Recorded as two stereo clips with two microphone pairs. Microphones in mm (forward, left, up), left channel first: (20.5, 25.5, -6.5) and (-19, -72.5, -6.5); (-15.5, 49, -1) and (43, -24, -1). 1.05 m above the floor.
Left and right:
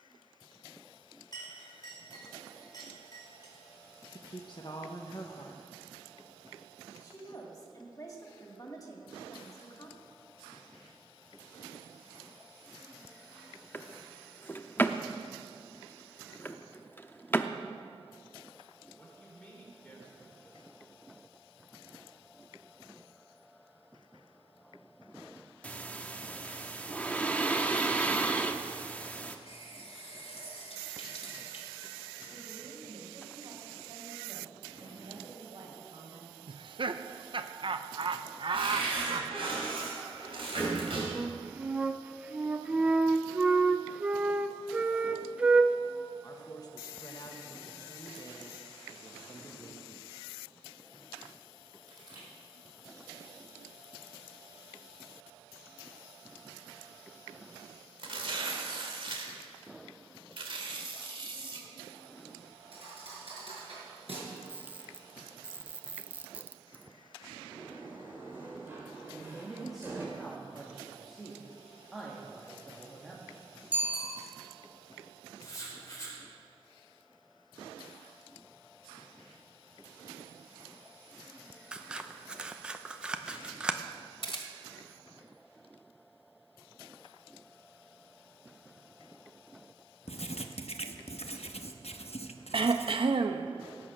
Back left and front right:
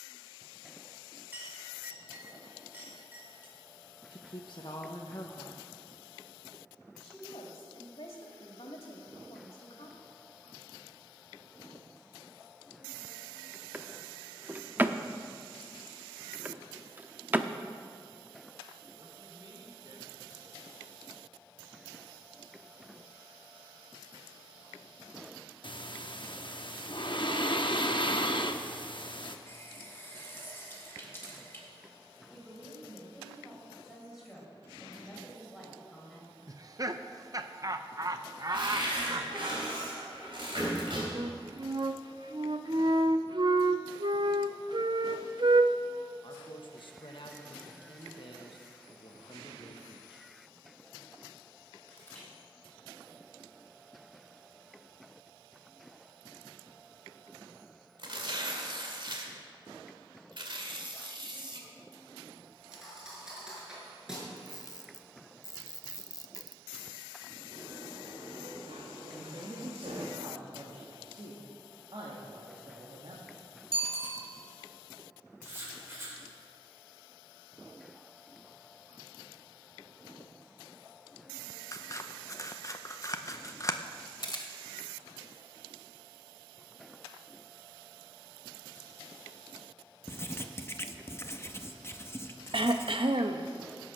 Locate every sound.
1.3 s a clink: 15° left, 5 m
4.1 s a woman speaking: 100° left, 0.9 m
7.0 s a woman speaking: 120° left, 2 m
13.7 s a drawer: 5° left, 0.6 m
18.9 s a man speaking: 10° right, 3.5 m
25.6 s breathing: 145° left, 0.8 m
29.5 s a running tap: 65° left, 2.5 m
32.3 s a woman speaking: 135° right, 5 m
36.5 s laughter: 95° right, 0.6 m
38.5 s a cupboard door: 85° right, 4 m
41.1 s a flute: 40° right, 0.6 m
46.2 s a man speaking: 115° left, 1.3 m
51.9 s crushing: 155° right, 6.5 m
58.0 s tearing paper: 85° right, 1.9 m
62.7 s a thud: 135° right, 5.5 m
64.4 s a camera shutter: straight behind, 0.6 m
67.5 s a sliding door: 45° right, 3.5 m
69.0 s a man speaking: 25° right, 1.8 m
73.7 s a bicycle bell: 40° right, 3.5 m
75.4 s writing: 10° left, 4.5 m
81.7 s scissors: 175° left, 0.7 m
84.2 s a camera shutter: 90° left, 1.7 m
90.1 s writing: 65° left, 0.7 m
92.5 s throat clearing: 75° right, 0.7 m